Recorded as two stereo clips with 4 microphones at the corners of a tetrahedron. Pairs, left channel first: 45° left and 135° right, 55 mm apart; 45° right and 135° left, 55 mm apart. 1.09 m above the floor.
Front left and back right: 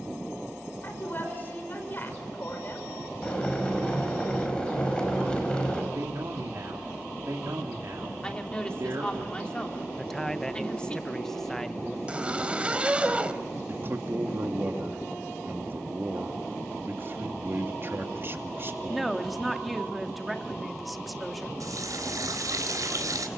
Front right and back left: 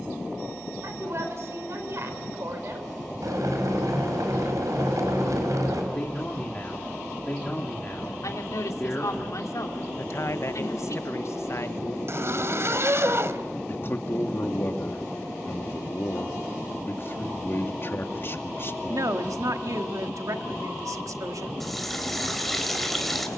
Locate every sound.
0.8 s a woman speaking: 100° left, 5 m
3.2 s boiling: 120° left, 5.5 m
5.9 s a man speaking: 110° right, 2.5 m
8.2 s a woman speaking: 25° right, 2.5 m
10.0 s a man speaking: 35° right, 1.3 m
12.1 s a zipper: 160° left, 1.5 m
13.7 s a man speaking: 90° right, 2.5 m
18.9 s a woman speaking: 135° left, 1.6 m
21.6 s a running tap: 130° right, 3.5 m